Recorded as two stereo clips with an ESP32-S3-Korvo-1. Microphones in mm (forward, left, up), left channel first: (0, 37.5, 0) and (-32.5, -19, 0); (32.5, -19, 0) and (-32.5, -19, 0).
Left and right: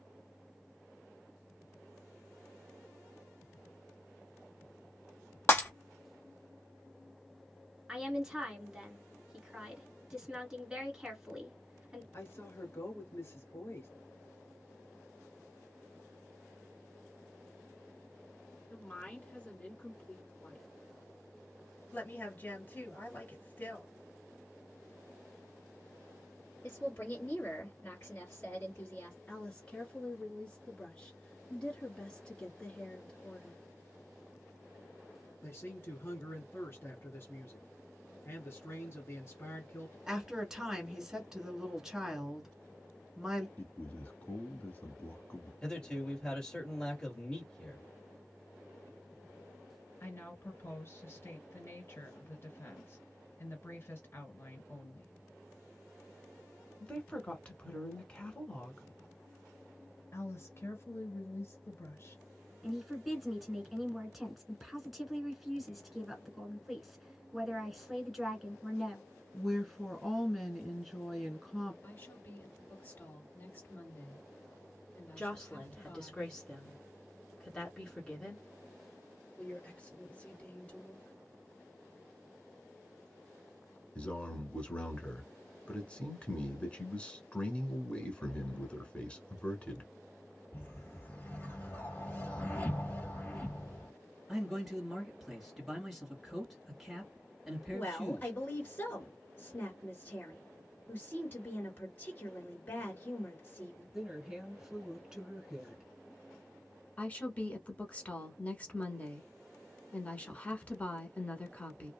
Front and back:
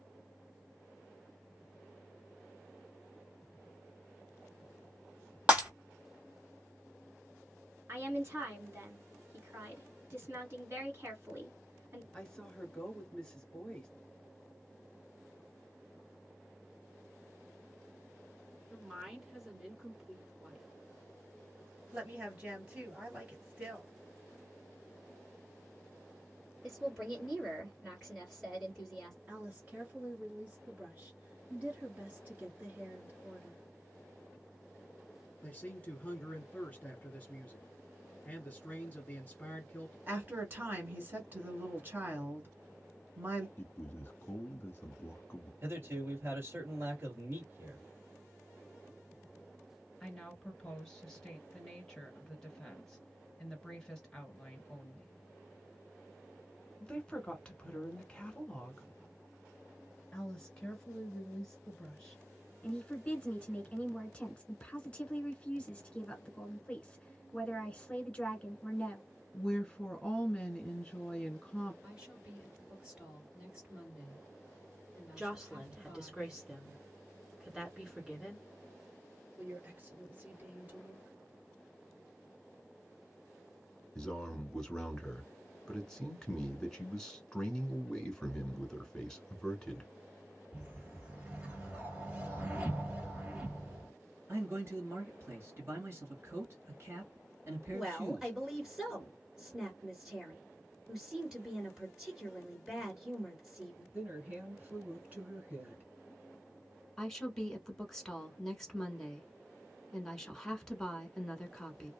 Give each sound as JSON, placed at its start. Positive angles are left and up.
{"t": 5.5, "sound": "breaking glass", "azimuth_deg": 115, "distance_m": 1.7}
{"t": 7.9, "sound": "a woman speaking", "azimuth_deg": 165, "distance_m": 2.0}
{"t": 12.1, "sound": "a woman speaking", "azimuth_deg": 70, "distance_m": 1.5}
{"t": 18.7, "sound": "a woman speaking", "azimuth_deg": 100, "distance_m": 1.7}
{"t": 21.9, "sound": "a woman speaking", "azimuth_deg": 115, "distance_m": 2.5}
{"t": 26.6, "sound": "a woman speaking", "azimuth_deg": 110, "distance_m": 2.0}
{"t": 29.3, "sound": "a woman speaking", "azimuth_deg": 130, "distance_m": 1.8}
{"t": 35.4, "sound": "a man speaking", "azimuth_deg": 50, "distance_m": 1.7}
{"t": 40.1, "sound": "a woman speaking", "azimuth_deg": 165, "distance_m": 1.3}
{"t": 43.6, "sound": "a man speaking", "azimuth_deg": 30, "distance_m": 1.3}
{"t": 45.6, "sound": "a man speaking", "azimuth_deg": 135, "distance_m": 1.9}
{"t": 50.0, "sound": "a woman speaking", "azimuth_deg": 75, "distance_m": 1.9}
{"t": 56.8, "sound": "a woman speaking", "azimuth_deg": 35, "distance_m": 1.1}
{"t": 60.1, "sound": "a woman speaking", "azimuth_deg": 75, "distance_m": 1.8}
{"t": 62.6, "sound": "a woman speaking", "azimuth_deg": -30, "distance_m": 1.3}
{"t": 69.3, "sound": "a woman speaking", "azimuth_deg": -25, "distance_m": 1.4}
{"t": 71.8, "sound": "a woman speaking", "azimuth_deg": 115, "distance_m": 2.5}
{"t": 75.2, "sound": "a woman speaking", "azimuth_deg": 115, "distance_m": 1.3}
{"t": 79.4, "sound": "a woman speaking", "azimuth_deg": 125, "distance_m": 2.0}
{"t": 84.0, "sound": "a man speaking", "azimuth_deg": 55, "distance_m": 1.1}
{"t": 90.5, "sound": "a whoosh", "azimuth_deg": 120, "distance_m": 2.5}
{"t": 94.3, "sound": "a man speaking", "azimuth_deg": 150, "distance_m": 2.0}
{"t": 97.7, "sound": "a woman speaking", "azimuth_deg": 105, "distance_m": 2.0}
{"t": 103.9, "sound": "a woman speaking", "azimuth_deg": 175, "distance_m": 1.5}
{"t": 107.0, "sound": "a woman speaking", "azimuth_deg": 65, "distance_m": 1.1}